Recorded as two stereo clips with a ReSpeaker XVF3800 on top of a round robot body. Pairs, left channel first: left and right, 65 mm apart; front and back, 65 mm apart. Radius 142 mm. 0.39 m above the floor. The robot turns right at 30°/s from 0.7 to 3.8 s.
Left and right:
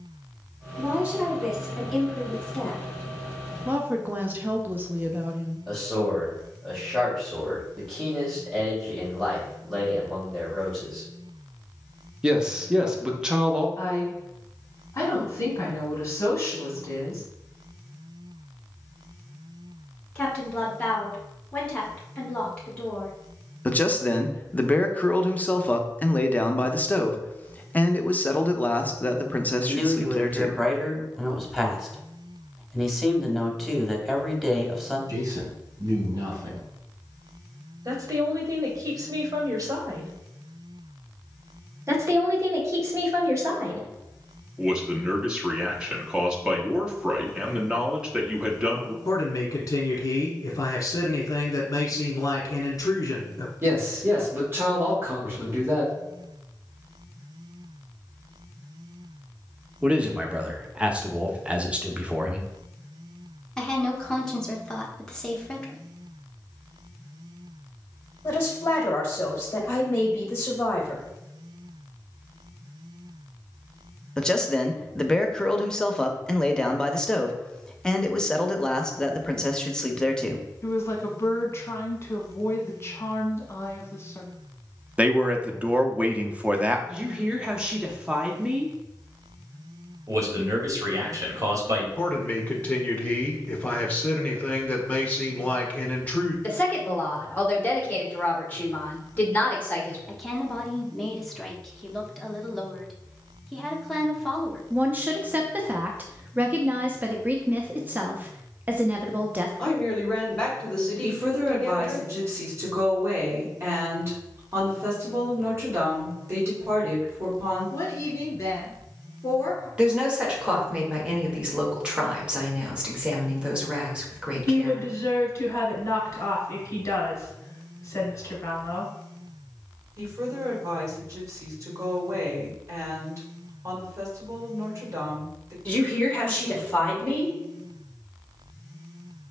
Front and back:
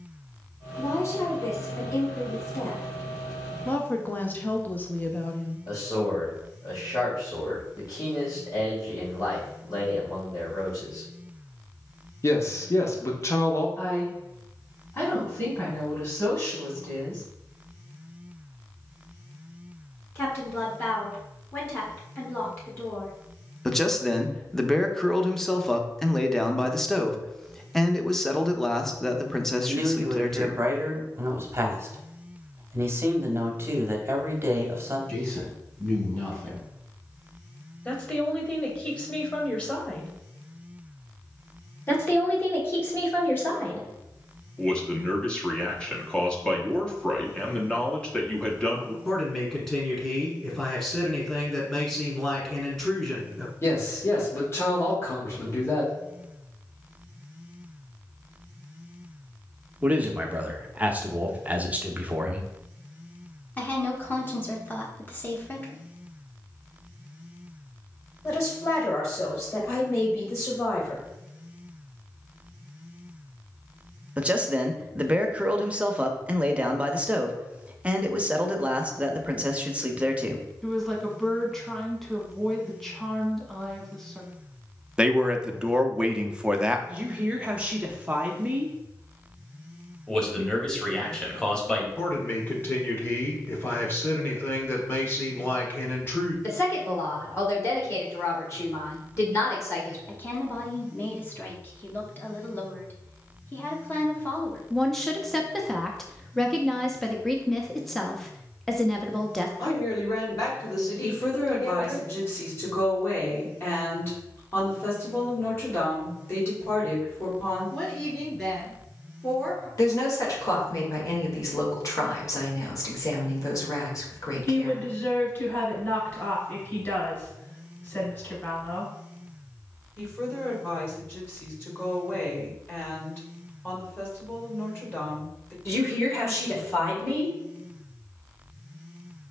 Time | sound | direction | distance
0.8 | a woman speaking | 30° right | 1.6 m
3.6 | a woman speaking | 50° right | 0.9 m
5.7 | a man speaking | 10° right | 2.5 m
12.2 | a man speaking | 15° right | 1.0 m
13.8 | a woman speaking | 55° left | 1.8 m
20.1 | a woman speaking | 30° left | 1.7 m
23.6 | a man speaking | 75° left | 0.8 m
29.7 | a man speaking | 170° right | 1.2 m
35.1 | a man speaking | 65° right | 2.5 m
37.9 | a woman speaking | 70° right | 1.8 m
41.9 | a woman speaking | 50° right | 1.9 m
44.6 | a man speaking | 45° right | 1.2 m
49.0 | a man speaking | 75° left | 1.3 m
53.6 | a man speaking | 40° right | 2 m
59.8 | a man speaking | 140° right | 0.9 m
63.6 | a woman speaking | 20° left | 1.4 m
68.2 | a woman speaking | 35° left | 2.5 m
74.2 | a man speaking | 155° left | 0.9 m
80.6 | a woman speaking | 85° left | 1.2 m
85.0 | a man speaking | 120° right | 0.8 m
86.9 | a woman speaking | 140° right | 1.0 m
90.1 | a man speaking | 75° right | 1.7 m
92.0 | a man speaking | 35° left | 1.4 m
96.4 | a woman speaking | 35° left | 1.7 m
100.1 | a woman speaking | 5° left | 1.5 m
104.7 | a woman speaking | 80° right | 0.8 m
109.6 | a woman speaking | 15° left | 2 m
111.0 | a woman speaking | 45° right | 2.5 m
117.7 | a woman speaking | 70° left | 1.6 m
119.8 | a woman speaking | 15° right | 1.8 m
124.5 | a woman speaking | 55° left | 2.5 m
130.0 | a woman speaking | 55° right | 2.5 m
135.7 | a woman speaking | 30° left | 2 m